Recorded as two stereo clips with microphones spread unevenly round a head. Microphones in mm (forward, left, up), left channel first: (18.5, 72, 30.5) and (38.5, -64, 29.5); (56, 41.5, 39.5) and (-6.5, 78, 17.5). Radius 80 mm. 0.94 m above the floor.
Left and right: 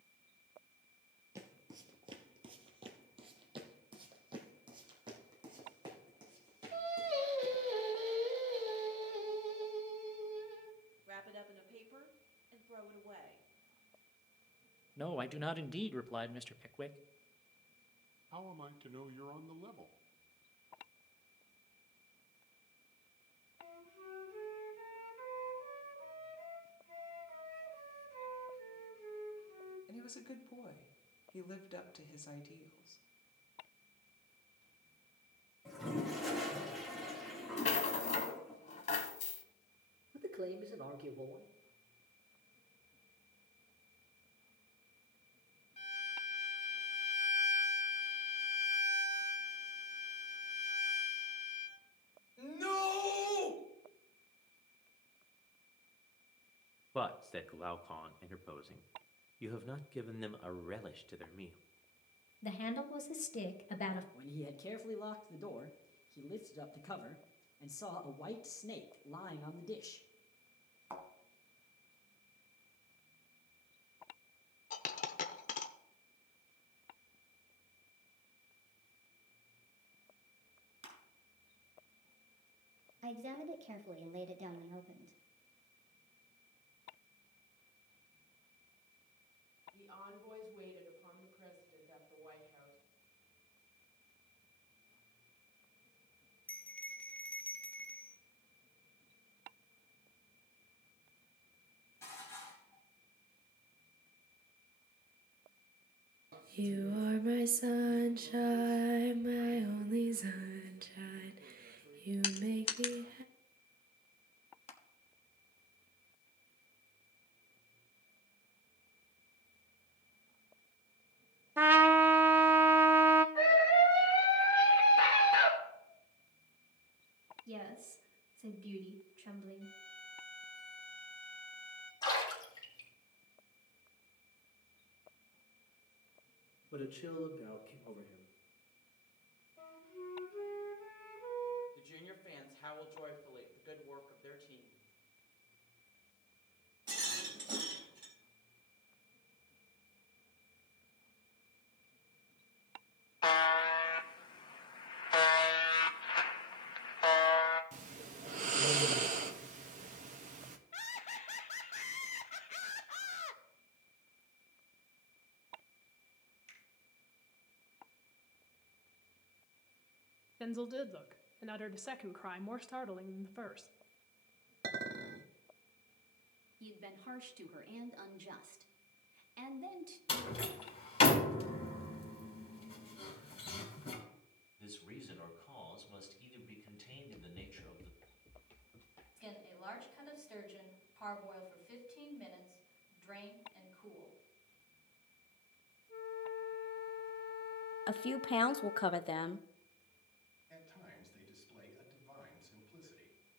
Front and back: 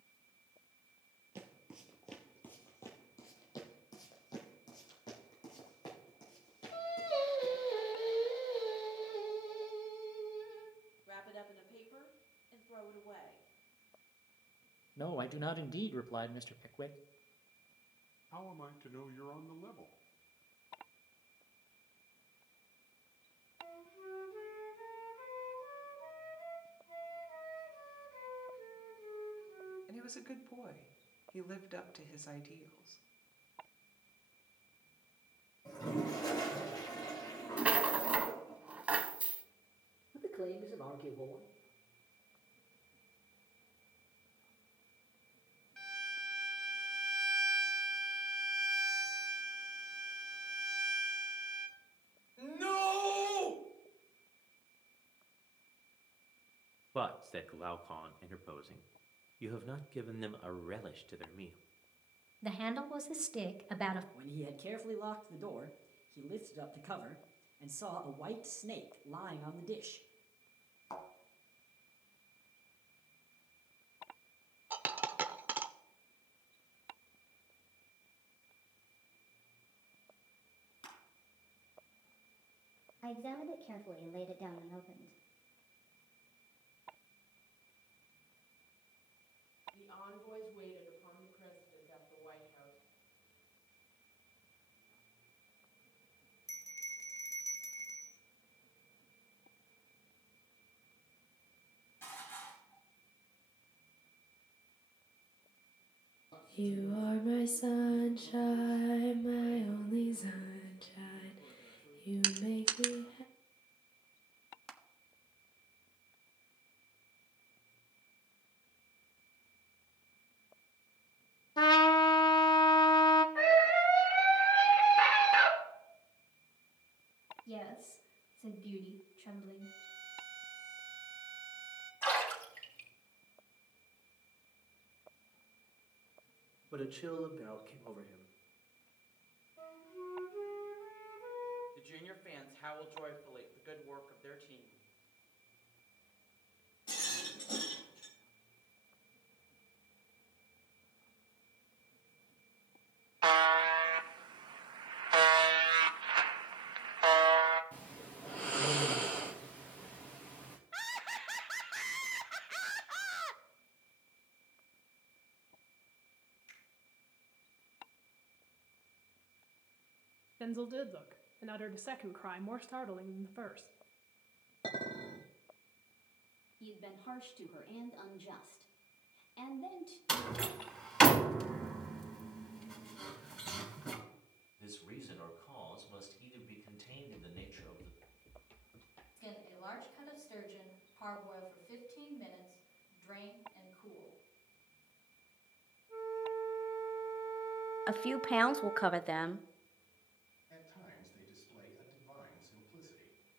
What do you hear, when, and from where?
1.4 s footsteps: 135° right, 1.0 m; by 7.6 s 25° right, 4.5 m
6.7 s singing: 45° right, 3 m
11.1 s a woman speaking: 50° right, 2.5 m
15.0 s a man speaking: 10° left, 0.8 m
18.3 s a man speaking: 90° right, 0.9 m
23.6 s a flute: 40° right, 4 m
29.9 s a woman speaking: 50° left, 1.8 m
35.6 s a toilet flushing: 10° left, 3 m
37.6 s a rattle: 70° left, 1.3 m
40.1 s a man speaking: 110° right, 1.9 m
45.8 s a violin: 55° left, 2 m
52.4 s a shout: 35° left, 4 m
57.0 s a man speaking: 175° right, 0.6 m
62.4 s a woman speaking: 80° left, 1.5 m
64.1 s a man speaking: 160° left, 1.0 m
70.9 s a thud: 5° right, 2.5 m
74.7 s a dropped coin: 80° left, 0.9 m
80.8 s crushing: 40° right, 5 m
83.0 s a woman speaking: 110° right, 1.5 m
89.7 s a woman speaking: 20° right, 6 m
96.5 s a bell: 20° left, 0.6 m
102.0 s dishes clattering: 25° left, 4 m
106.3 s singing: 75° right, 0.9 m
112.2 s crushing: 155° left, 0.7 m
114.7 s crushing: 55° left, 1.3 m
121.6 s a trumpet: 5° right, 0.8 m
123.3 s a scream: 30° left, 3.5 m
127.5 s a woman speaking: 60° right, 3 m
129.6 s a violin: 175° right, 1.3 m
132.0 s a splash: 40° left, 3.5 m
136.7 s a man speaking: 70° left, 2.5 m
139.6 s a flute: 20° left, 4.5 m
141.8 s a woman speaking: 40° left, 3 m
146.9 s a rattle: 25° right, 3.5 m
153.2 s a buzzer: 160° left, 0.6 m
157.7 s snoring: 110° right, 1.2 m
160.7 s laughter: 65° left, 0.8 m
166.5 s a finger snap: 40° right, 4.5 m
170.4 s a woman speaking: 165° right, 0.7 m
174.6 s a clink: 70° right, 1.2 m
176.6 s a woman speaking: 60° right, 1.5 m
180.1 s a door slam: 50° left, 3.5 m
184.6 s a man speaking: 15° left, 5.5 m
186.9 s running footsteps: 125° right, 1.3 m; by 189.1 s 25° left, 2.5 m
189.2 s a woman speaking: 5° left, 6 m
195.9 s a flute: 105° left, 2.5 m
197.9 s a woman speaking: 55° left, 0.6 m
200.5 s a man speaking: 10° left, 6 m